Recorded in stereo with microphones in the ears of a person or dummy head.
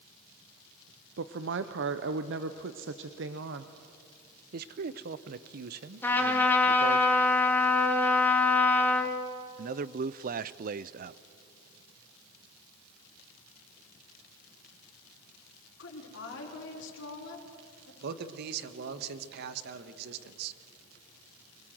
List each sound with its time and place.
1.2 s a woman speaking: 60° right (ahead or behind), 0.8 m
4.5 s a man speaking: 50° right (ahead or behind), 0.8 m
6.0 s a trumpet: 15° left (ahead or behind), 1.8 m
9.6 s a man speaking: 40° right (ahead or behind), 0.5 m
15.8 s a woman speaking: 75° left (ahead or behind), 4 m
18.0 s a man speaking: 60° right (ahead or behind), 1.2 m